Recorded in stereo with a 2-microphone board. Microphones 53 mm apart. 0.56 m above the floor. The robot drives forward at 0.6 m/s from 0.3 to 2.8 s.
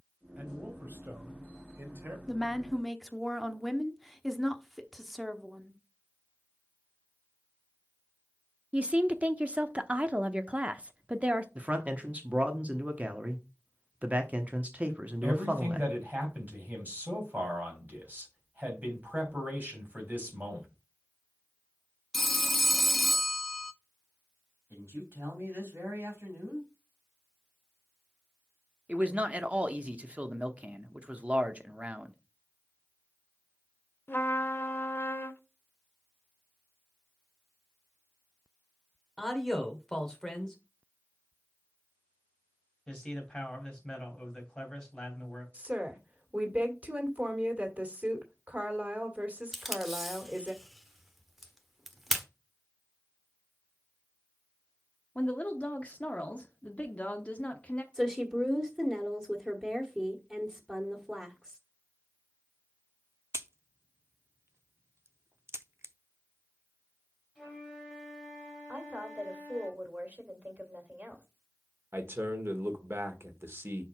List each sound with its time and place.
0.4 s a man speaking: 35° right (ahead or behind), 2.5 m; by 2.2 s 50° right (ahead or behind), 1.9 m
2.3 s a woman speaking: centre (ahead or behind), 0.7 m
8.7 s a woman speaking: 25° right (ahead or behind), 0.8 m
11.6 s a man speaking: 30° right (ahead or behind), 1.0 m
15.2 s a man speaking: 35° right (ahead or behind), 3.5 m
22.1 s a phone ringing: 5° left (ahead or behind), 0.7 m
24.7 s a man speaking: 45° right (ahead or behind), 3.5 m
28.9 s a man speaking: 25° right (ahead or behind), 0.9 m
34.1 s a trumpet: 45° left (ahead or behind), 0.5 m
39.2 s a man speaking: 10° left (ahead or behind), 1.9 m
42.9 s a man speaking: 15° left (ahead or behind), 3 m
45.5 s a woman speaking: 30° right (ahead or behind), 1.9 m
49.5 s tape being pulled: 5° right (ahead or behind), 1.2 m
55.1 s a woman speaking: 25° left (ahead or behind), 0.7 m
57.9 s a woman speaking: 15° right (ahead or behind), 1.3 m
63.3 s a crack: 55° right (ahead or behind), 0.5 m
67.3 s a flute: 10° right (ahead or behind), 3 m
68.7 s a woman speaking: 30° right (ahead or behind), 1.9 m
71.9 s a man speaking: 45° right (ahead or behind), 1.4 m